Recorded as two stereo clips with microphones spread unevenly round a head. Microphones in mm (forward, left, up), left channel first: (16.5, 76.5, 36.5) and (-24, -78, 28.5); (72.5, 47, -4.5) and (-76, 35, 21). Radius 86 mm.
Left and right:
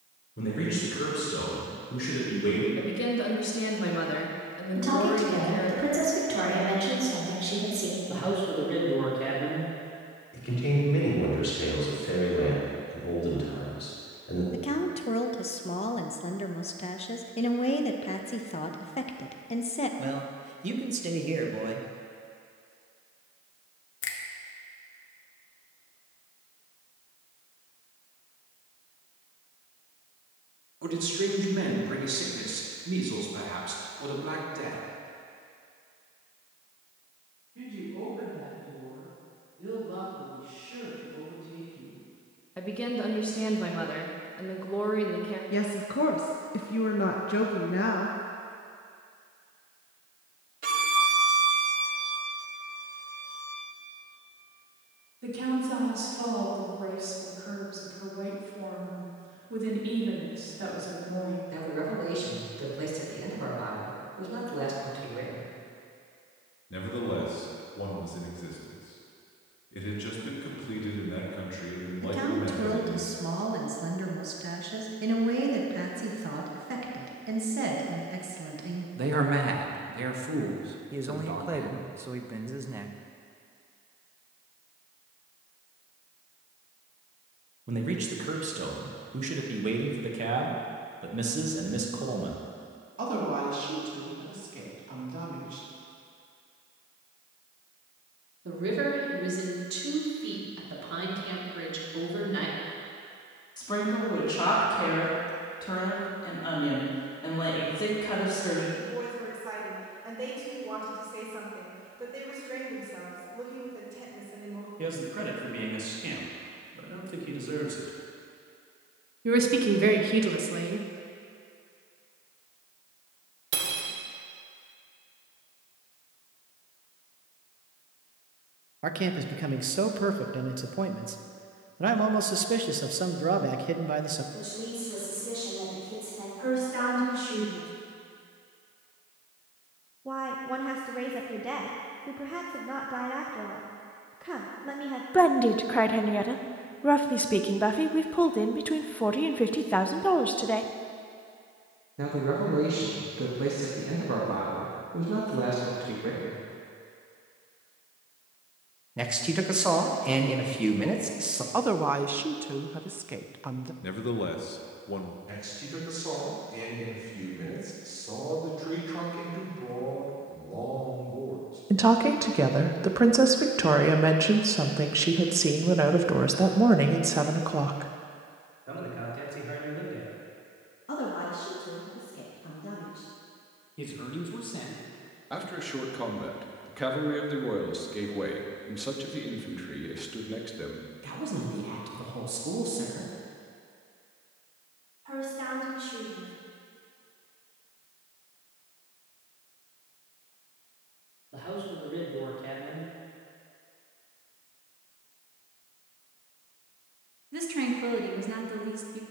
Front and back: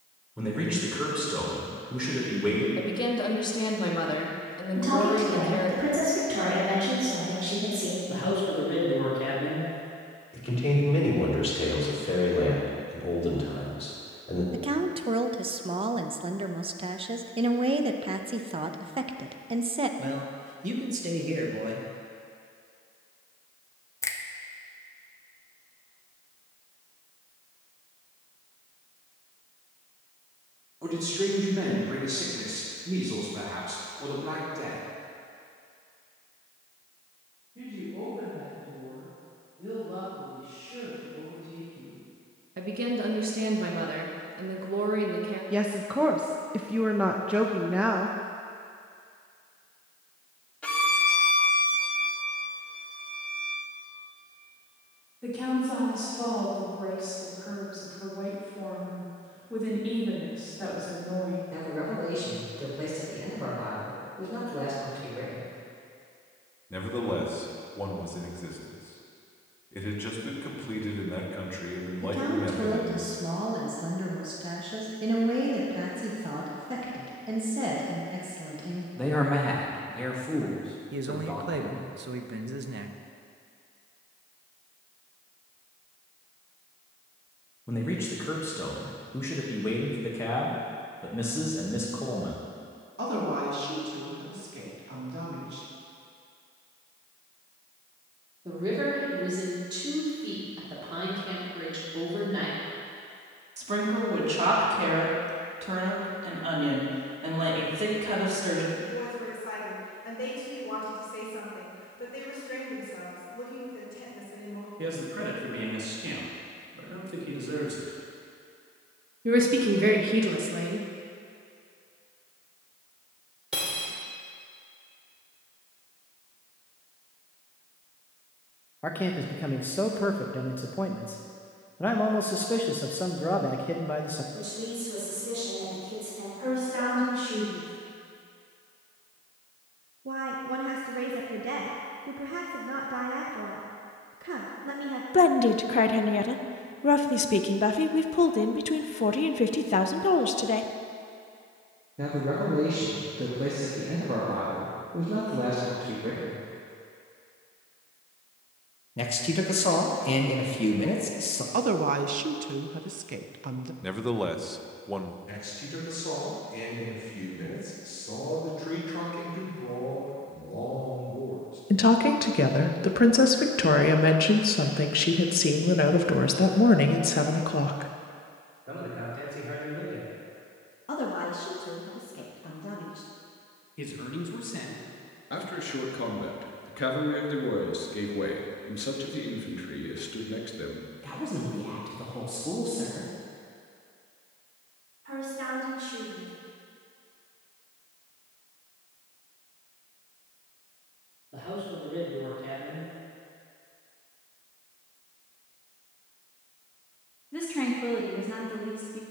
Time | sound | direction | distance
0.4 | a man speaking | 100° left | 4.5 m
2.8 | a woman speaking | 65° left | 1.7 m
4.8 | a woman speaking | 125° right | 4 m
8.1 | a man speaking | 20° right | 2 m
10.3 | a man speaking | 50° left | 3 m
14.5 | a woman speaking | 130° left | 0.7 m
20.0 | a man speaking | 130° right | 1.1 m
24.0 | a finger snap | 75° left | 0.9 m
30.8 | a man speaking | 100° right | 2.5 m
37.5 | a woman speaking | 110° right | 4 m
42.6 | a woman speaking | 160° left | 1.0 m
45.5 | a woman speaking | 100° left | 0.6 m
50.6 | a violin | 85° right | 1.1 m
55.2 | a woman speaking | 85° right | 3.5 m
61.5 | a man speaking | 100° right | 3.5 m
66.7 | a man speaking | 80° left | 2.0 m
72.0 | a woman speaking | 110° right | 1.5 m
79.0 | a man speaking | 80° right | 1.2 m
80.9 | a man speaking | straight behind | 0.8 m
87.7 | a man speaking | 65° right | 1.1 m
93.0 | a woman speaking | 140° right | 2.5 m
98.5 | a woman speaking | 105° right | 2.5 m
103.6 | a woman speaking | 140° left | 3 m
108.8 | a woman speaking | 35° right | 3.5 m
114.8 | a man speaking | 140° right | 1.7 m
119.2 | a woman speaking | 130° right | 1.1 m
123.5 | cutlery clinking | 90° right | 1.8 m
128.8 | a man speaking | 70° right | 0.8 m
134.3 | a woman speaking | 170° right | 3.5 m
136.4 | a woman speaking | 120° right | 3.5 m
140.1 | a woman speaking | 175° left | 0.8 m
145.1 | a woman speaking | 5° right | 0.5 m
152.0 | a man speaking | 120° right | 1.4 m
159.0 | a man speaking | 25° right | 1.0 m
161.5 | a woman speaking | 175° right | 0.5 m
163.8 | a man speaking | 95° left | 0.7 m
165.2 | a man speaking | 35° right | 2.5 m
171.7 | a woman speaking | 30° right | 0.6 m
178.7 | a man speaking | 130° right | 3 m
180.9 | a woman speaking | 40° left | 1.1 m
183.8 | a man speaking | 15° left | 1.4 m
185.3 | a man speaking | 15° right | 1.2 m
191.0 | a woman speaking | 85° right | 1.6 m
195.1 | a woman speaking | 160° right | 3 m
201.3 | a man speaking | 125° right | 3.5 m
207.3 | a woman speaking | 75° right | 1.4 m